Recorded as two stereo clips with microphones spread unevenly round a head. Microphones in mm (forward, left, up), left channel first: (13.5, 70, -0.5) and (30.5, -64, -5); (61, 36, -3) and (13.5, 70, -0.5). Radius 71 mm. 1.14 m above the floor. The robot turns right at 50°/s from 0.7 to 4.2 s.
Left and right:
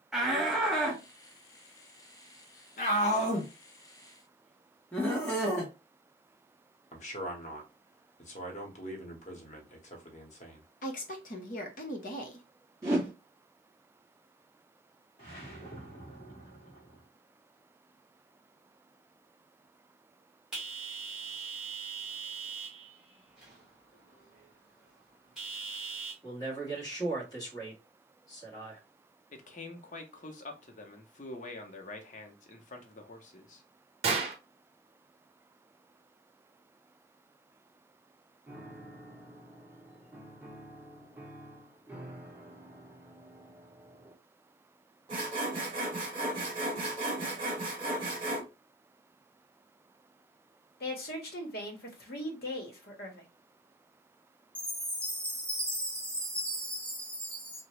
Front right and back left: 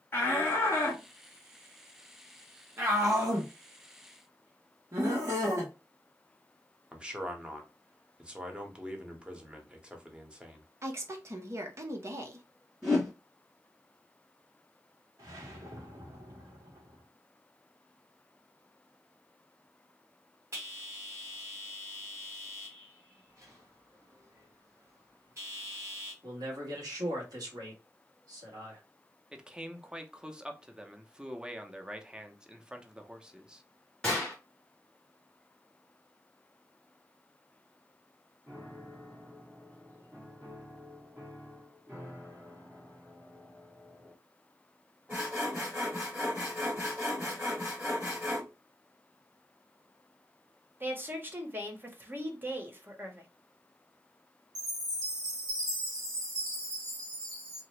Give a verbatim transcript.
Ah! Oh! I'm sure I'm not. And so I don't believe in imprisonment, except for the insane. I expect him here any day. We'll never get ashore at this rate, said I. It came quite close up to them and flew away on their right hands in front of the horses. They had searched in vain for three days for Irving.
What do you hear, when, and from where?
0.1 s a shout: straight ahead, 0.7 m; by 5.7 s 175° left, 0.7 m
6.9 s a man speaking: 75° left, 1.0 m
10.8 s a woman speaking: 120° left, 0.7 m
12.8 s a whoosh: 145° right, 1.6 m
15.2 s a whoosh: 145° left, 1.0 m
20.5 s a bell: 165° right, 1.2 m
26.2 s a man speaking: 165° left, 1.2 m
29.3 s a man speaking: 70° left, 0.7 m
34.0 s a gunshot: 110° right, 0.6 m
38.5 s a piano: 160° right, 0.8 m
45.1 s sawing: 140° right, 1.1 m
50.8 s a woman speaking: 90° left, 0.9 m
54.5 s a chime: straight behind, 0.8 m